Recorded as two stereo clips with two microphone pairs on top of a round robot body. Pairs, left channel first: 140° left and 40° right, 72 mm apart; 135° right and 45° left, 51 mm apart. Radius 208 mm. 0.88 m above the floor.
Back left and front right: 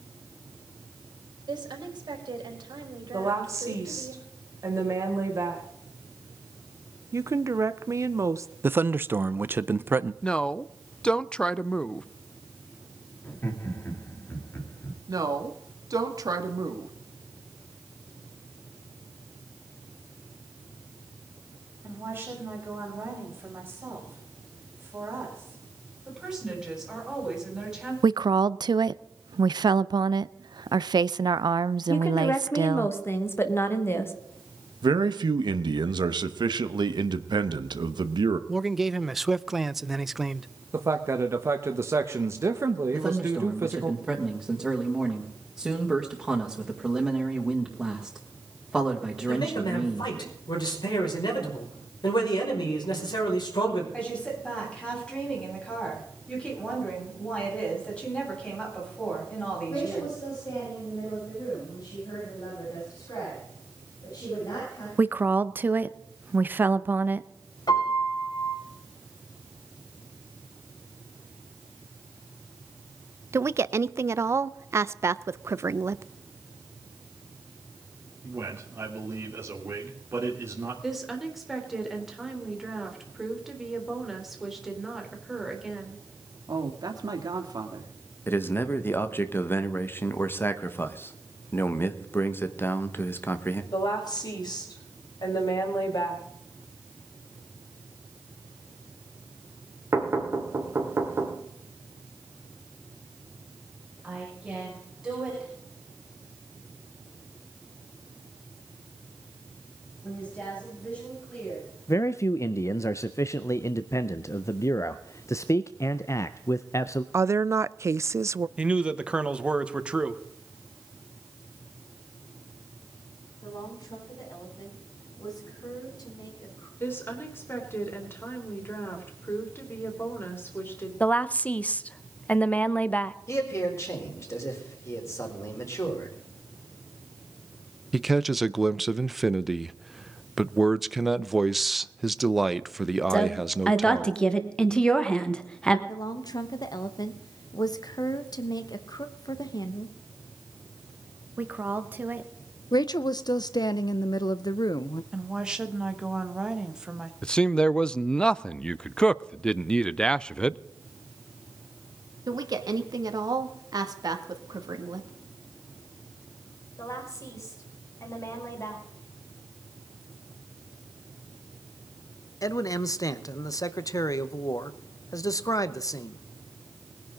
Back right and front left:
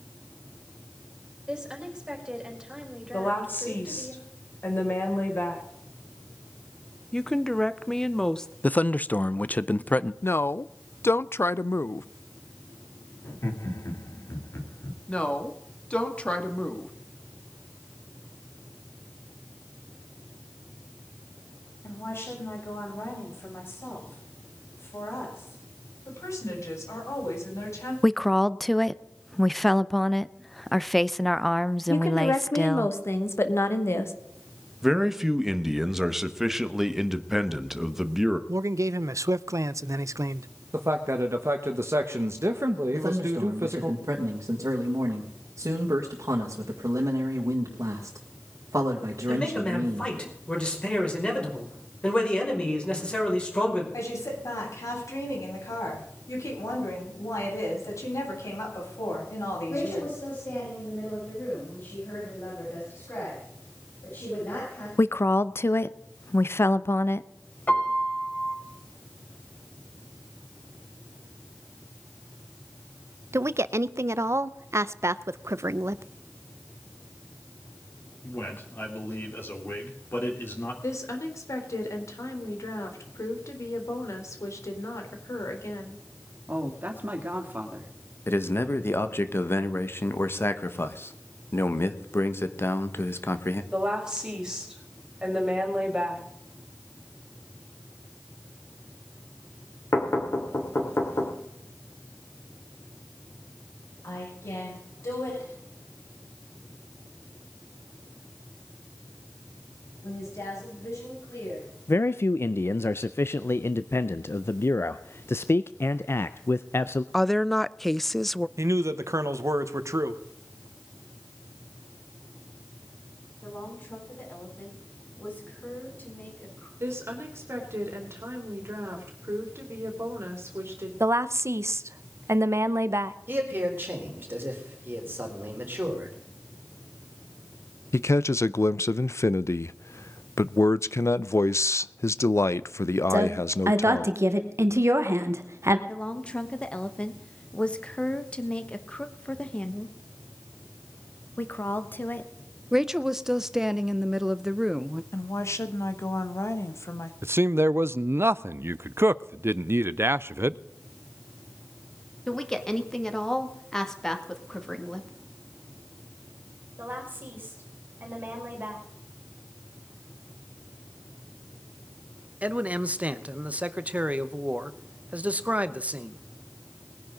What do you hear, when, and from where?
1.5 s a woman speaking: 35° right, 4.5 m
3.1 s a woman speaking: 85° right, 4.5 m
7.1 s a woman speaking: 70° right, 1.1 m
8.6 s a man speaking: 90° right, 0.8 m
10.2 s a woman speaking: 145° right, 0.6 m
13.2 s laughter: 160° right, 2.5 m
15.1 s a woman speaking: 70° right, 2 m
21.8 s a woman speaking: 100° right, 5 m
26.1 s a woman speaking: 120° right, 8.5 m
28.0 s a woman speaking: 55° right, 0.6 m
31.9 s a woman speaking: 165° right, 2 m
34.8 s a man speaking: 40° right, 1.1 m
38.5 s a man speaking: 50° left, 0.6 m
40.7 s a man speaking: 10° left, 1.2 m
42.9 s a man speaking: 50° left, 2 m
49.3 s a man speaking: 155° left, 5.5 m
53.9 s a woman speaking: 145° right, 9 m
59.7 s a woman speaking: 170° right, 9 m
65.0 s a woman speaking: 100° right, 0.8 m
67.7 s a piano: 165° left, 4.5 m
73.3 s a woman speaking: 10° left, 0.6 m
78.2 s a man speaking: 95° right, 3 m
80.8 s a woman speaking: 125° right, 3.5 m
86.5 s a man speaking: 10° right, 2.5 m
88.3 s a man speaking: 160° right, 1.6 m
93.7 s a woman speaking: 120° left, 5 m
99.9 s knocking: 95° right, 3 m
104.0 s a woman speaking: 115° right, 5.5 m
110.0 s a woman speaking: 145° right, 6 m
111.9 s a man speaking: 170° right, 0.5 m
117.1 s a woman speaking: 65° right, 0.6 m
118.6 s a man speaking: 35° left, 1.3 m
123.4 s a woman speaking: 170° left, 8.5 m
126.8 s a woman speaking: 85° left, 3.5 m
131.0 s a woman speaking: 70° left, 0.8 m
133.3 s a man speaking: 95° left, 3.5 m
137.9 s a man speaking: 125° right, 0.7 m
143.1 s a woman speaking: 65° left, 1.5 m
145.9 s a woman speaking: 160° left, 1.4 m
151.4 s a woman speaking: 100° right, 1.4 m
152.7 s a woman speaking: 130° left, 0.6 m
155.1 s a woman speaking: 120° right, 1.6 m
157.2 s a man speaking: 65° left, 0.6 m
162.3 s a woman speaking: 60° right, 2 m
166.8 s a woman speaking: 95° left, 4 m
172.4 s a man speaking: 110° left, 1.0 m